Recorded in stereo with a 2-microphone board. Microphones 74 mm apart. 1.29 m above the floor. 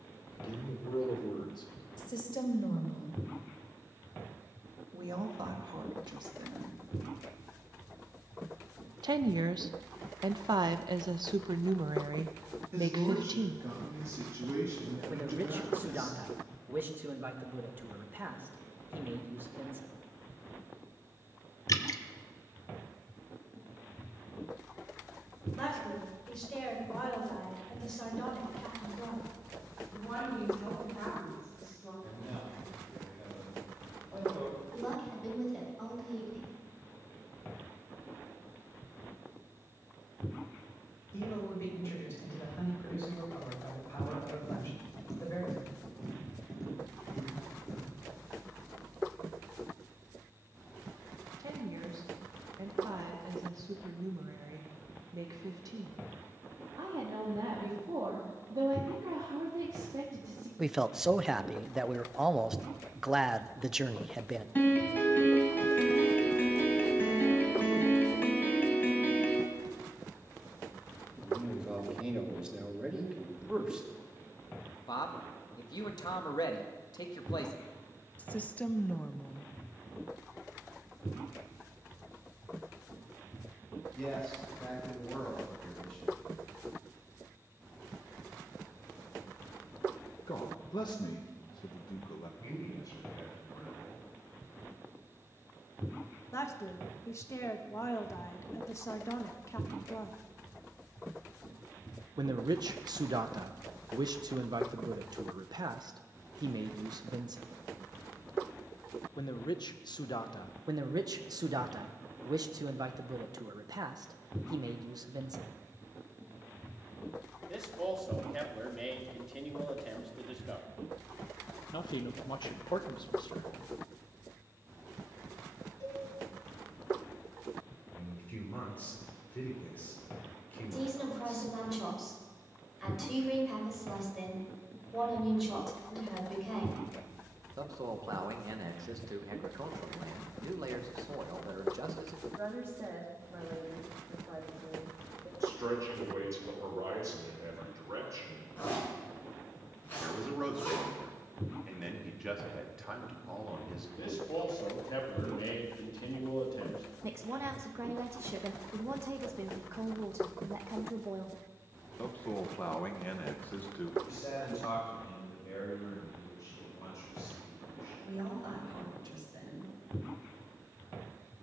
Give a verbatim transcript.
What other words? System normal. We all thought hard just then. Ten years, and five as a supernumerary, make fifteen. When the rich Siddhartha wished to invite the Buddha to a repast, he made use of incense. Lastly, he stared wild-eyed at the sardonic Captain Blood. Why do we tell the captains this is not enough? Blood had been with him all the evening. Evil would be introduced into the honey-producing republic by the power of reflection. It's the very... Ten years, and five as a supernumerary, make fifteen. I had known that before, though I think I hardly expected to see... We felt so happy that we were almost glad the journey had been. The volcano is now ready to burst. Bob, if you and Tom are ready, take your places. System normal. Yes, back to the world, Your Bishop. God bless me, said the Duke elect, answered Captain Grimble. Lastly, he stared wild-eyed at the sardonic Captain Blood. When the rich Sudatta wished to invite the Buddha to a repast, he made use of incense. When the rich Sudatta When the rich Sudatta wished to invite the Buddha to a repast, he made use of incense. This also Kepler made continual attempts to discover. Nothing of much importance, Mister Holmes. In a few months, Phidias came. Decent price of lamb chops, and two green peppers sliced thin, one onion chopped, and a herb bouquet. Subsoil plowing and access to agricultural land, new layers of soil that are just as efficient. Rather said, my lady, replied the groom, that stretching away to the horizon in every direction. There was a roast beef, and then he just had time to call on his... This also Kepler made continual attempts. Mix one ounce of granulated sugar with one tablespoonful of cold water and let come to a boil. Subsoil plowing and access to... She sat and talked with him in the very room to which she had once received her ship. We all thought hard just then.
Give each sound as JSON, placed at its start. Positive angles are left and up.
{"t": 0.3, "sound": "a man speaking", "side_deg": 80, "distance_m": 2.0}
{"t": 2.0, "sound": "a woman speaking", "side_deg": 80, "distance_m": 2.0}
{"t": 4.9, "sound": "a woman speaking", "side_deg": -75, "distance_m": 1.9}
{"t": 9.0, "sound": "a woman speaking", "side_deg": -70, "distance_m": 0.7}
{"t": 12.7, "sound": "a man speaking", "side_deg": -35, "distance_m": 2.5}
{"t": 15.1, "sound": "a man speaking", "side_deg": -30, "distance_m": 1.6}
{"t": 21.7, "sound": "dripping", "side_deg": 50, "distance_m": 0.8}
{"t": 25.6, "sound": "a woman speaking", "side_deg": 10, "distance_m": 5.0}
{"t": 29.9, "sound": "a woman speaking", "side_deg": 5, "distance_m": 6.5}
{"t": 32.0, "sound": "a man speaking", "side_deg": -10, "distance_m": 5.5}
{"t": 34.7, "sound": "a woman speaking", "side_deg": 0, "distance_m": 6.0}
{"t": 41.1, "sound": "a man speaking", "side_deg": 35, "distance_m": 5.5}
{"t": 44.4, "sound": "tapping", "side_deg": 0, "distance_m": 7.0}
{"t": 51.4, "sound": "a woman speaking", "side_deg": -55, "distance_m": 1.6}
{"t": 56.8, "sound": "a woman speaking", "side_deg": -60, "distance_m": 2.0}
{"t": 60.6, "sound": "a man speaking", "side_deg": -5, "distance_m": 0.5}
{"t": 64.5, "sound": "a piano", "side_deg": 25, "distance_m": 2.5}
{"t": 71.2, "sound": "a man speaking", "side_deg": -10, "distance_m": 2.5}
{"t": 74.9, "sound": "a man speaking", "side_deg": 70, "distance_m": 1.3}
{"t": 78.2, "sound": "a woman speaking", "side_deg": 20, "distance_m": 0.7}
{"t": 83.9, "sound": "a man speaking", "side_deg": 15, "distance_m": 6.5}
{"t": 90.3, "sound": "a man speaking", "side_deg": 75, "distance_m": 1.2}
{"t": 92.4, "sound": "a man speaking", "side_deg": 55, "distance_m": 6.5}
{"t": 96.3, "sound": "a woman speaking", "side_deg": 40, "distance_m": 1.5}
{"t": 102.2, "sound": "a man speaking", "side_deg": -65, "distance_m": 0.8}
{"t": 109.2, "sound": "a man speaking", "side_deg": 75, "distance_m": 0.8}
{"t": 110.7, "sound": "a man speaking", "side_deg": -60, "distance_m": 1.0}
{"t": 117.5, "sound": "a man speaking", "side_deg": -5, "distance_m": 2.0}
{"t": 121.7, "sound": "a man speaking", "side_deg": 80, "distance_m": 1.0}
{"t": 125.8, "sound": "a cowbell", "side_deg": 40, "distance_m": 4.0}
{"t": 127.9, "sound": "a man speaking", "side_deg": 25, "distance_m": 3.5}
{"t": 130.7, "sound": "a woman speaking", "side_deg": 0, "distance_m": 5.0}
{"t": 137.6, "sound": "a man speaking", "side_deg": -55, "distance_m": 1.4}
{"t": 142.2, "sound": "a woman speaking", "side_deg": -30, "distance_m": 2.5}
{"t": 145.4, "sound": "a man speaking", "side_deg": -45, "distance_m": 4.0}
{"t": 148.6, "sound": "a zipper", "side_deg": 25, "distance_m": 6.0}
{"t": 150.0, "sound": "a man speaking", "side_deg": -5, "distance_m": 2.5}
{"t": 154.0, "sound": "a man speaking", "side_deg": 75, "distance_m": 3.0}
{"t": 157.0, "sound": "a woman speaking", "side_deg": -35, "distance_m": 1.0}
{"t": 162.0, "sound": "a man speaking", "side_deg": 25, "distance_m": 1.4}
{"t": 164.1, "sound": "a man speaking", "side_deg": 45, "distance_m": 7.0}
{"t": 168.0, "sound": "a woman speaking", "side_deg": -80, "distance_m": 5.5}